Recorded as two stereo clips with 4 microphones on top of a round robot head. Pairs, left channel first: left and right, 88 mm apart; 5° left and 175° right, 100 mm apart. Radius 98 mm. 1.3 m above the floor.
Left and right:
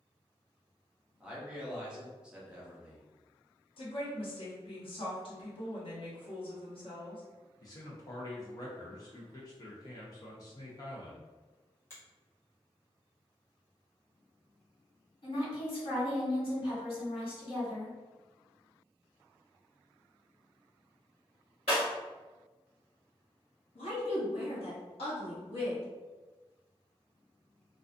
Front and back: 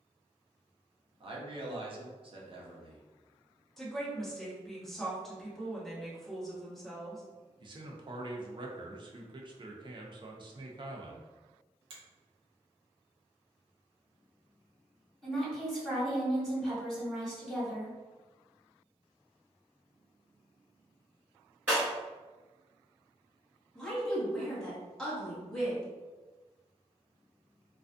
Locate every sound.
1.2 s a man speaking: 170° right, 0.7 m
3.8 s a woman speaking: 90° left, 1.2 m
7.6 s a man speaking: 140° left, 0.6 m
11.9 s a finger snap: 155° left, 0.9 m
15.2 s a woman speaking: 95° left, 1.6 m
21.7 s breaking glass: 115° left, 1.7 m
23.8 s a woman speaking: 90° left, 1.4 m